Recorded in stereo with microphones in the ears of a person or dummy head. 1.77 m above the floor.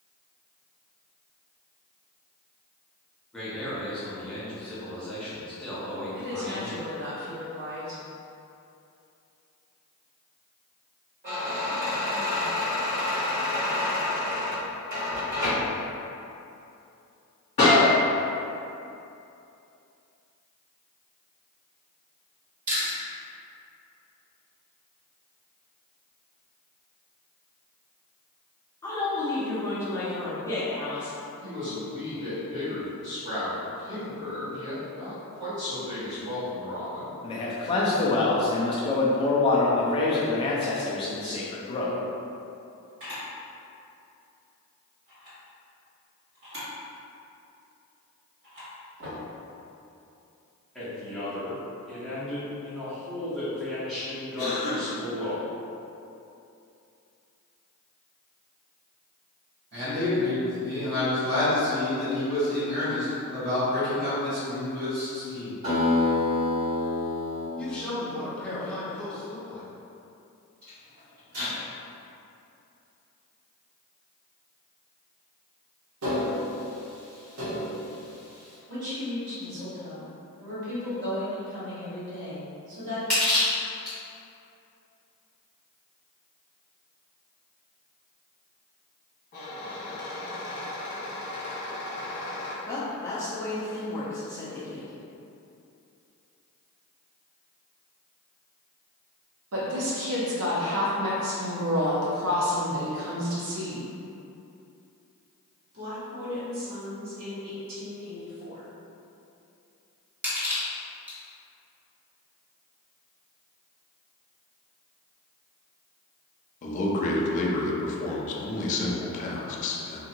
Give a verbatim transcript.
Great areas were the edge of civilization, still await It is natural to not feel quiet. I don't believe you're going to like your own bit, Alice. He was a wee bit bigger than the Sprout and Kingbird, yet not quite so big as Welcome Robin. They have cleansed the wells and must go and pour water on the graves of their ancestors in the sacred grove. At the other, it ended in a hole that vanished in darkness below. And they agreed with me, and I was glad to see that he was in earnest about breaking up this grievous scheme. You've shown me what a pair of hind hoofs look like. What should you use mistletoe on? There were people going and coming every day, so that Well, that's the way the thing works, said the idiot. But this kid's got a half Mexican girl at the crossing that he comes to see. Blackwood and Sons in eighteen eighty-four. The low grade of labor that performs only simple tasks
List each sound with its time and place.
3.3 s a man speaking: 5° left (ahead or behind), 0.7 m
6.1 s a woman speaking: 50° right (ahead or behind), 0.6 m
11.2 s a squeak: 40° right (ahead or behind), 1.9 m
17.6 s a gunshot: 30° left (ahead or behind), 1.6 m
22.7 s chewing: 45° right (ahead or behind), 1.4 m
28.8 s a woman speaking: 20° left (ahead or behind), 0.9 m
31.4 s a man speaking: 25° right (ahead or behind), 0.9 m
37.2 s a man speaking: 30° left (ahead or behind), 0.5 m
43.0 s a camera shutter: 50° right (ahead or behind), 1.7 m
49.0 s knocking: 60° right (ahead or behind), 1.6 m
50.8 s a man speaking: 5° left (ahead or behind), 0.8 m
54.4 s a cough: 35° left (ahead or behind), 0.9 m
59.7 s a man speaking: 55° right (ahead or behind), 1.8 m
65.6 s a guitar: 50° right (ahead or behind), 1.9 m
67.6 s a man speaking: 5° left (ahead or behind), 1.0 m
70.6 s a microwave: 40° right (ahead or behind), 1.5 m
76.0 s tapping: 80° right, 1.0 m
78.7 s a woman speaking: 60° right (ahead or behind), 1.6 m
83.1 s crushing: 5° left (ahead or behind), 1.1 m
89.3 s a squeak: 40° left (ahead or behind), 1.3 m
92.7 s a woman speaking: 15° left (ahead or behind), 0.8 m
99.5 s a woman speaking: 70° right (ahead or behind), 0.8 m
105.7 s a woman speaking: 50° right (ahead or behind), 1.7 m
110.2 s crushing: 10° right (ahead or behind), 1.1 m
116.6 s a man speaking: 40° left (ahead or behind), 0.6 m